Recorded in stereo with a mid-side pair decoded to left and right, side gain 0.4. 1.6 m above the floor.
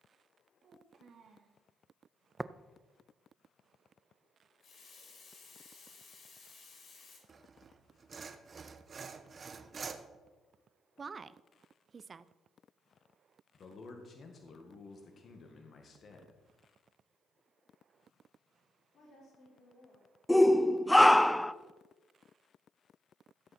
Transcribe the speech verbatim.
Why? He said. The Lord Chancellor rules the kingdom in my stead. Ooh! Ha!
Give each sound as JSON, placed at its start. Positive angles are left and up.
{"t": 0.6, "sound": "a child speaking", "azimuth_deg": -60, "distance_m": 2.5}
{"t": 2.4, "sound": "tapping", "azimuth_deg": -15, "distance_m": 0.5}
{"t": 4.6, "sound": "a running tap", "azimuth_deg": 55, "distance_m": 4.0}
{"t": 7.3, "sound": "sawing", "azimuth_deg": -45, "distance_m": 1.0}
{"t": 11.0, "sound": "a woman speaking", "azimuth_deg": -40, "distance_m": 0.6}
{"t": 13.5, "sound": "a man speaking", "azimuth_deg": 55, "distance_m": 1.9}
{"t": 18.9, "sound": "a woman speaking", "azimuth_deg": 55, "distance_m": 5.0}
{"t": 20.3, "sound": "a shout", "azimuth_deg": 5, "distance_m": 0.6}